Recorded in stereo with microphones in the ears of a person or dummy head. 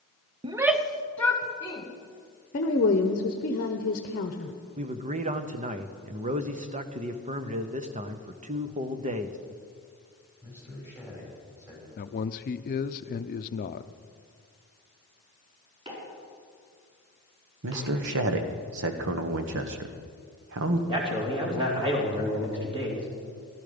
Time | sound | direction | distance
0.4 | a shout | 25° right (ahead or behind) | 0.6 m
2.5 | a woman speaking | 45° left (ahead or behind) | 0.9 m
4.8 | a man speaking | 30° right (ahead or behind) | 0.9 m
10.4 | a man speaking | 10° right (ahead or behind) | 6.5 m
12.0 | a man speaking | 45° left (ahead or behind) | 0.6 m
15.8 | chopping | 25° right (ahead or behind) | 6.5 m
17.6 | a man speaking | 65° right (ahead or behind) | 1.2 m
20.9 | a man speaking | 20° right (ahead or behind) | 2.5 m